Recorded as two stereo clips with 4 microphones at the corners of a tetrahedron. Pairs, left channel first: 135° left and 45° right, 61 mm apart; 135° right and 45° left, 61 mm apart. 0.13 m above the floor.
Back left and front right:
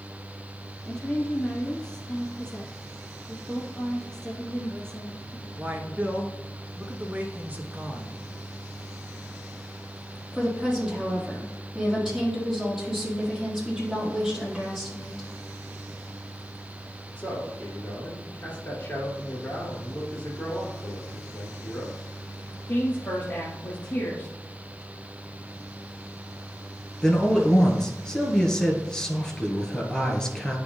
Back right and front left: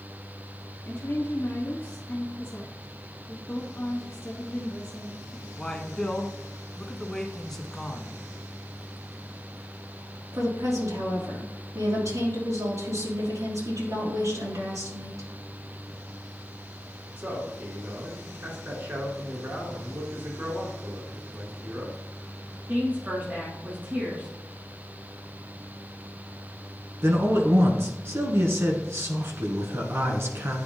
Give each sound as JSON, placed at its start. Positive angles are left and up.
{"t": 0.8, "sound": "a woman speaking", "azimuth_deg": -170, "distance_m": 1.7}
{"t": 5.6, "sound": "a man speaking", "azimuth_deg": -60, "distance_m": 1.1}
{"t": 10.3, "sound": "a woman speaking", "azimuth_deg": 35, "distance_m": 3.5}
{"t": 17.2, "sound": "a man speaking", "azimuth_deg": 90, "distance_m": 2.5}
{"t": 22.7, "sound": "a woman speaking", "azimuth_deg": 90, "distance_m": 2.0}
{"t": 27.0, "sound": "a man speaking", "azimuth_deg": 60, "distance_m": 1.5}